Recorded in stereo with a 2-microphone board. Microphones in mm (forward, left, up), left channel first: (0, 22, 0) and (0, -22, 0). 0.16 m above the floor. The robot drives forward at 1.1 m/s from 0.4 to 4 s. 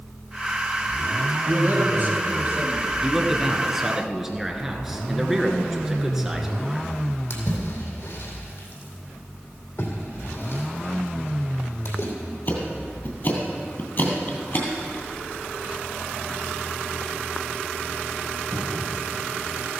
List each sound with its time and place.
1.4 s a man speaking: 50° right (ahead or behind), 2 m; by 2.9 s 35° right (ahead or behind), 2.5 m
3.0 s a man speaking: 10° right (ahead or behind), 1.1 m; by 7.0 s 5° right (ahead or behind), 1.9 m
7.3 s a splash: 60° left (ahead or behind), 2.5 m
12.5 s ticking: 50° left (ahead or behind), 2.5 m
18.5 s a cupboard door: 15° right (ahead or behind), 4.5 m